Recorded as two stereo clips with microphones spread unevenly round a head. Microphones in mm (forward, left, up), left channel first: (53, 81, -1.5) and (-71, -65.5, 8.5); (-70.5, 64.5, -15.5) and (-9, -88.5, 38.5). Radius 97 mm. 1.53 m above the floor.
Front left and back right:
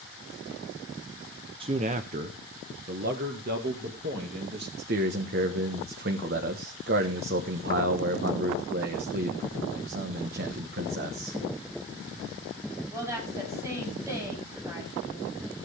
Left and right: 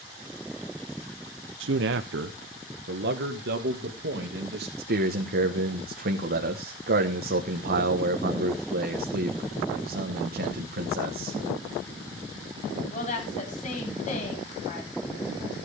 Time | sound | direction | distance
1.6 | a man speaking | 65° right | 0.5 m
4.8 | a man speaking | 90° right | 1.3 m
12.9 | a woman speaking | 155° left | 9 m